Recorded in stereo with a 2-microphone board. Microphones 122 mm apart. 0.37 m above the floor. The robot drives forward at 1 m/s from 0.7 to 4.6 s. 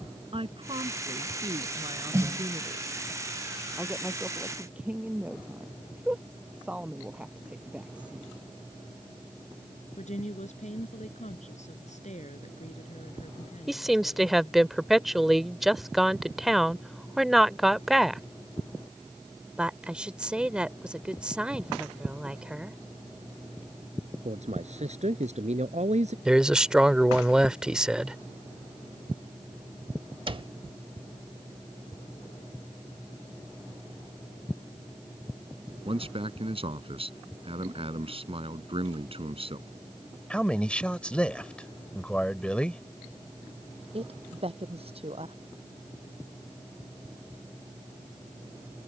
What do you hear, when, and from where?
0.3 s a woman speaking: 50° right (ahead or behind); by 3.1 s 30° right (ahead or behind)
2.1 s a snare drum: 25° right (ahead or behind); by 2.5 s 30° right (ahead or behind)
3.8 s a woman speaking: 10° right (ahead or behind)
10.0 s a woman speaking: 75° left (ahead or behind)
13.7 s a woman speaking: centre (ahead or behind)
19.6 s a woman speaking: 10° right (ahead or behind)
24.2 s a man speaking: 70° right (ahead or behind)
26.2 s a man speaking: 5° right (ahead or behind)
30.3 s a cupboard door: 45° right (ahead or behind)
35.9 s a man speaking: 50° right (ahead or behind)
40.3 s a man speaking: 10° left (ahead or behind)
43.9 s a woman speaking: 55° right (ahead or behind)